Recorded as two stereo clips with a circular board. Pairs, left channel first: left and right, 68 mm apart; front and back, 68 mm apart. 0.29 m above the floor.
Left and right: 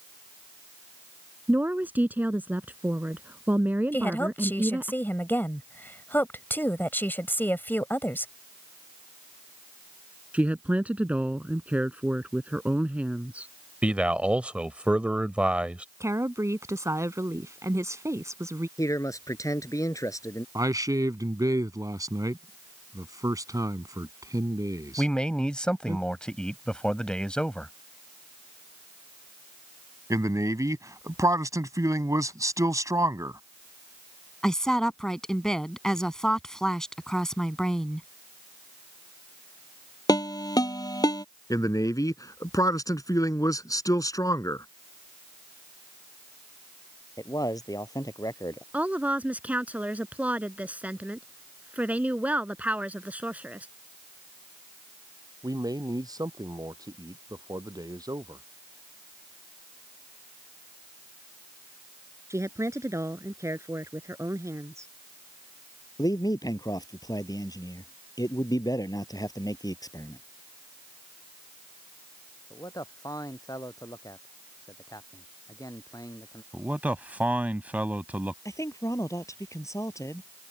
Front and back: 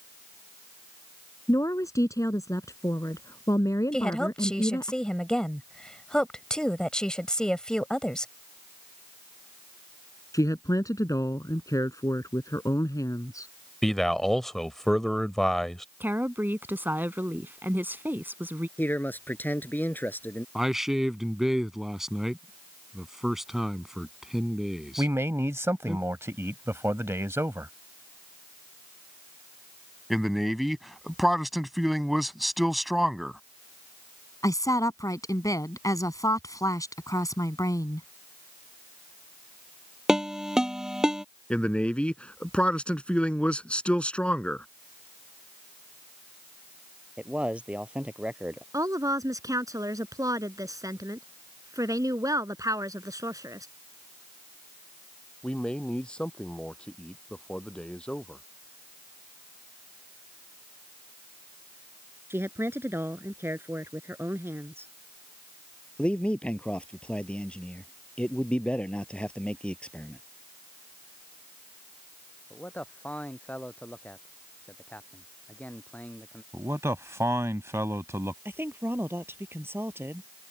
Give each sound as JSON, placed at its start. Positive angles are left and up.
{"t": 1.5, "sound": "a woman speaking", "azimuth_deg": -30}
{"t": 3.9, "sound": "a woman speaking", "azimuth_deg": 70}
{"t": 10.3, "sound": "a woman speaking", "azimuth_deg": -25}
{"t": 13.8, "sound": "a man speaking", "azimuth_deg": -70}
{"t": 16.0, "sound": "a woman speaking", "azimuth_deg": -125}
{"t": 18.8, "sound": "a man speaking", "azimuth_deg": 60}
{"t": 20.6, "sound": "a man speaking", "azimuth_deg": -95}
{"t": 25.0, "sound": "a man speaking", "azimuth_deg": 160}
{"t": 30.1, "sound": "a man speaking", "azimuth_deg": -90}
{"t": 34.4, "sound": "a woman speaking", "azimuth_deg": 10}
{"t": 40.1, "sound": "a ringtone", "azimuth_deg": 100}
{"t": 41.5, "sound": "a man speaking", "azimuth_deg": 70}
{"t": 47.2, "sound": "a man speaking", "azimuth_deg": 110}
{"t": 48.7, "sound": "a woman speaking", "azimuth_deg": -155}
{"t": 55.4, "sound": "a man speaking", "azimuth_deg": -75}
{"t": 62.3, "sound": "a woman speaking", "azimuth_deg": -130}
{"t": 66.0, "sound": "a man speaking", "azimuth_deg": 75}
{"t": 72.5, "sound": "a man speaking", "azimuth_deg": 70}
{"t": 76.5, "sound": "a man speaking", "azimuth_deg": -150}
{"t": 78.5, "sound": "a woman speaking", "azimuth_deg": 125}